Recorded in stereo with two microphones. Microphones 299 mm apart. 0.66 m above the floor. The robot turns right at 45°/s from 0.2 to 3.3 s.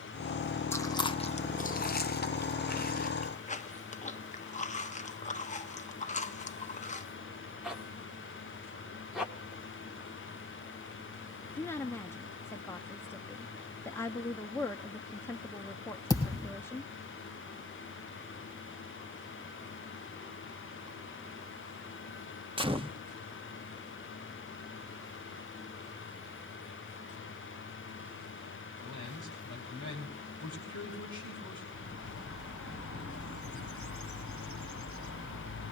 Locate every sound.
0.7 s chewing: 10° left (ahead or behind), 0.6 m; by 7.0 s 25° left (ahead or behind), 0.6 m
7.6 s a zipper: 5° right (ahead or behind), 1.6 m
11.6 s a woman speaking: 10° left (ahead or behind), 0.5 m
16.1 s a thud: 10° left (ahead or behind), 1.8 m
22.6 s a gunshot: 20° right (ahead or behind), 0.7 m
28.8 s a man speaking: 55° left (ahead or behind), 4 m
31.7 s a bird: 70° left (ahead or behind), 2.5 m